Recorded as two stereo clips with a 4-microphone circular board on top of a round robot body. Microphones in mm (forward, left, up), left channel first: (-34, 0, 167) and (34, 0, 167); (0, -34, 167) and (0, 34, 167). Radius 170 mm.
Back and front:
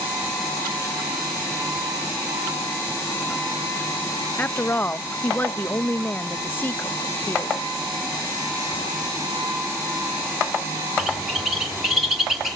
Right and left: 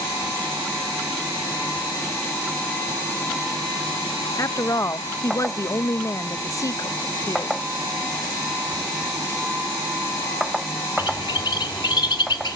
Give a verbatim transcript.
After all, he was the only man that the sea cook feared.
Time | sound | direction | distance
4.4 | a woman speaking | 125° right | 0.6 m
11.0 | a bird | 85° right | 2.5 m